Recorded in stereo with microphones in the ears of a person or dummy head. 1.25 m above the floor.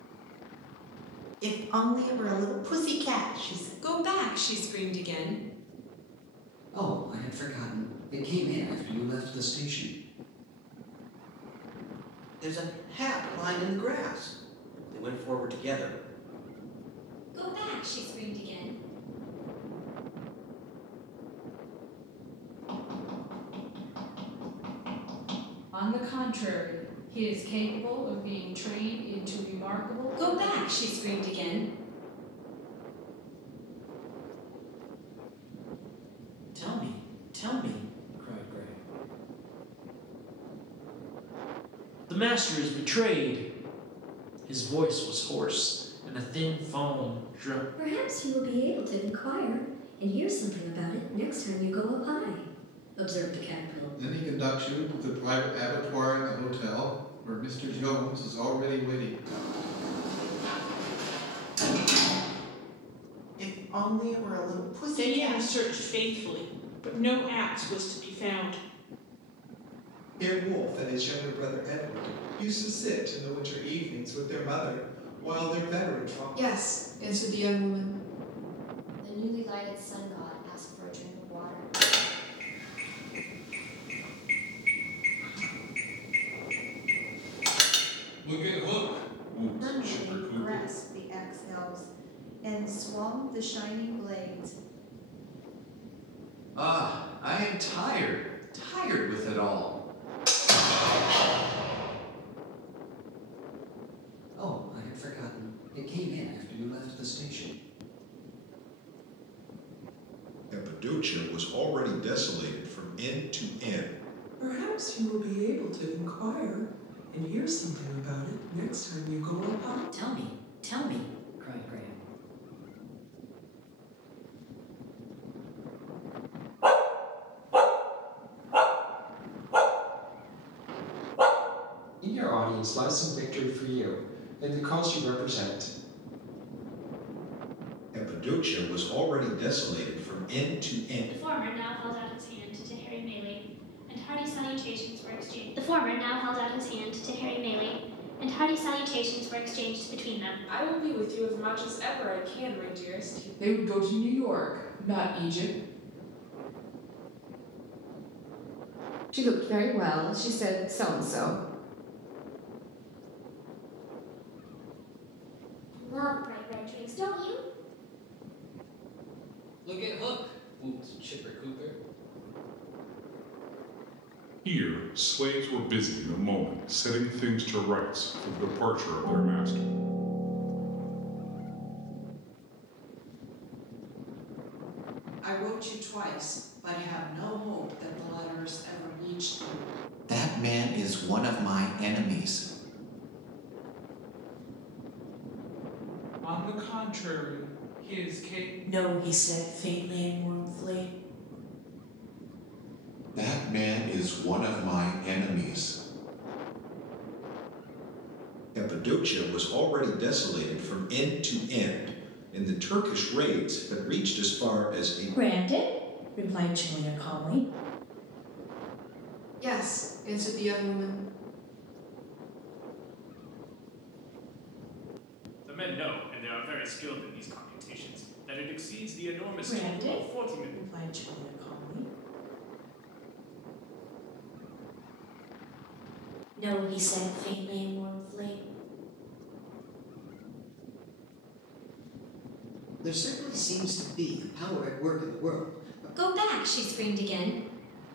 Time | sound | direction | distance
1.4 | a woman speaking | 75° right (ahead or behind) | 1.0 m
3.8 | a woman speaking | 70° left (ahead or behind) | 0.6 m
6.7 | a man speaking | 80° right | 1.2 m
12.4 | a man speaking | 30° right (ahead or behind) | 1.0 m
17.3 | a woman speaking | 35° right (ahead or behind) | 1.8 m
22.7 | tapping | 5° right (ahead or behind) | 1.6 m
25.7 | a woman speaking | 20° right (ahead or behind) | 0.7 m
30.2 | a woman speaking | 55° right (ahead or behind) | 1.4 m
36.5 | a man speaking | 40° right (ahead or behind) | 0.8 m
42.1 | a man speaking | centre (ahead or behind) | 0.5 m
47.8 | a woman speaking | 40° right (ahead or behind) | 1.6 m
54.0 | a man speaking | 45° right (ahead or behind) | 1.7 m
59.3 | a sliding door | 80° right | 0.6 m
63.4 | a woman speaking | 10° left (ahead or behind) | 1.9 m
65.0 | a woman speaking | 35° left (ahead or behind) | 0.7 m
70.2 | a woman speaking | 15° right (ahead or behind) | 1.7 m
76.3 | a woman speaking | 25° right (ahead or behind) | 1.3 m
79.0 | a woman speaking | 65° right (ahead or behind) | 1.3 m
81.7 | an alarm | 5° left (ahead or behind) | 0.6 m
88.2 | a man speaking | 45° right (ahead or behind) | 1.2 m
89.6 | a woman speaking | 65° right (ahead or behind) | 0.6 m
96.5 | a man speaking | 75° right (ahead or behind) | 0.9 m
100.3 | an explosion | 20° right (ahead or behind) | 0.7 m
104.4 | a man speaking | 80° right | 1.1 m
110.5 | a man speaking | 35° right (ahead or behind) | 0.6 m
114.4 | a woman speaking | 80° right | 1.0 m
119.9 | a man speaking | 45° right (ahead or behind) | 0.7 m
126.6 | a dog barking | 20° right (ahead or behind) | 1.8 m
132.0 | a man speaking | 10° right (ahead or behind) | 1.1 m
137.9 | a man speaking | 15° right (ahead or behind) | 2.0 m
141.1 | a woman speaking | 5° left (ahead or behind) | 1.8 m
145.6 | a woman speaking | 10° left (ahead or behind) | 1.3 m
150.5 | a woman speaking | 5° left (ahead or behind) | 0.9 m
153.4 | a woman speaking | 30° right (ahead or behind) | 0.9 m
159.1 | a woman speaking | 15° right (ahead or behind) | 0.5 m
165.7 | a woman speaking | 20° left (ahead or behind) | 0.5 m
169.6 | a man speaking | 5° left (ahead or behind) | 1.8 m
174.4 | a man speaking | 65° right (ahead or behind) | 0.6 m
179.0 | a piano | 40° right (ahead or behind) | 1.4 m
185.2 | a woman speaking | 35° right (ahead or behind) | 1.3 m
190.1 | a man speaking | 80° right | 0.6 m
196.2 | a woman speaking | 5° right (ahead or behind) | 1.8 m
198.7 | a woman speaking | 50° left (ahead or behind) | 0.8 m
203.2 | a man speaking | 35° left (ahead or behind) | 0.5 m
208.6 | a man speaking | 30° right (ahead or behind) | 0.6 m
215.2 | a woman speaking | 5° left (ahead or behind) | 0.5 m
219.4 | a woman speaking | 5° right (ahead or behind) | 1.4 m
225.5 | a man speaking | 5° right (ahead or behind) | 0.5 m
229.5 | a woman speaking | 70° right (ahead or behind) | 0.8 m
236.4 | a woman speaking | 15° right (ahead or behind) | 1.8 m
242.8 | a man speaking | 10° left (ahead or behind) | 1.2 m
246.0 | a woman speaking | 50° right (ahead or behind) | 0.8 m